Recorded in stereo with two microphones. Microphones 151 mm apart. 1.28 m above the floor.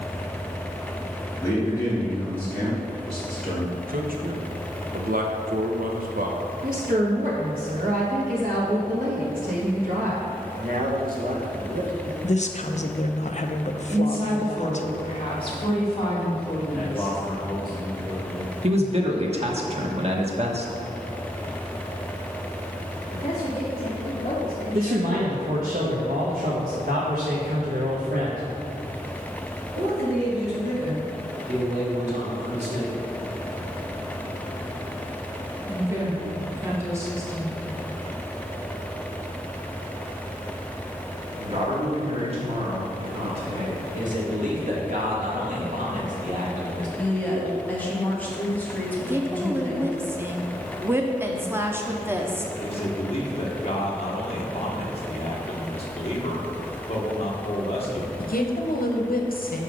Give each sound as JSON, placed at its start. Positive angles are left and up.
{"t": 1.4, "sound": "a man speaking", "side_deg": 25, "distance_m": 2.5}
{"t": 3.8, "sound": "a man speaking", "side_deg": -70, "distance_m": 1.1}
{"t": 6.6, "sound": "a woman speaking", "side_deg": -70, "distance_m": 1.2}
{"t": 10.6, "sound": "a man speaking", "side_deg": -65, "distance_m": 1.5}
{"t": 12.2, "sound": "a woman speaking", "side_deg": 50, "distance_m": 0.6}
{"t": 13.9, "sound": "a woman speaking", "side_deg": 35, "distance_m": 2.0}
{"t": 16.7, "sound": "a man speaking", "side_deg": 5, "distance_m": 1.5}
{"t": 18.6, "sound": "a man speaking", "side_deg": -45, "distance_m": 0.9}
{"t": 23.1, "sound": "a woman speaking", "side_deg": 40, "distance_m": 1.6}
{"t": 24.7, "sound": "a man speaking", "side_deg": -85, "distance_m": 1.3}
{"t": 29.8, "sound": "a man speaking", "side_deg": -50, "distance_m": 3.0}
{"t": 35.7, "sound": "a woman speaking", "side_deg": -20, "distance_m": 2.0}
{"t": 41.4, "sound": "a man speaking", "side_deg": -40, "distance_m": 2.5}
{"t": 43.9, "sound": "a man speaking", "side_deg": -60, "distance_m": 2.0}
{"t": 47.0, "sound": "a woman speaking", "side_deg": 10, "distance_m": 1.7}
{"t": 49.0, "sound": "a woman speaking", "side_deg": -15, "distance_m": 0.7}
{"t": 52.6, "sound": "a man speaking", "side_deg": 40, "distance_m": 1.4}
{"t": 58.2, "sound": "a woman speaking", "side_deg": 75, "distance_m": 1.0}